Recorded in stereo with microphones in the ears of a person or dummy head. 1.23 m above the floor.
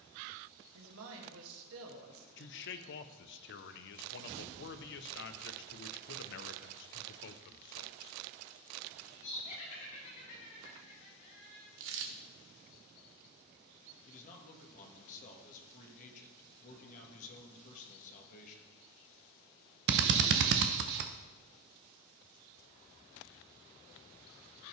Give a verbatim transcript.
His mind was still. To shake off this tyranny is one of the worthiest objects to which good Americans can devote themselves. He does not look upon himself as a free agent, working out his own personal salvation.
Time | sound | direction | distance
0.7 | a woman speaking | 75° right (ahead or behind) | 1.8 m
2.4 | a man speaking | 60° left (ahead or behind) | 0.6 m
9.2 | laughter | 60° left (ahead or behind) | 4 m
11.8 | a dropped coin | 60° right (ahead or behind) | 1.0 m
14.1 | a man speaking | 40° left (ahead or behind) | 1.5 m
19.9 | a drill | 50° right (ahead or behind) | 0.6 m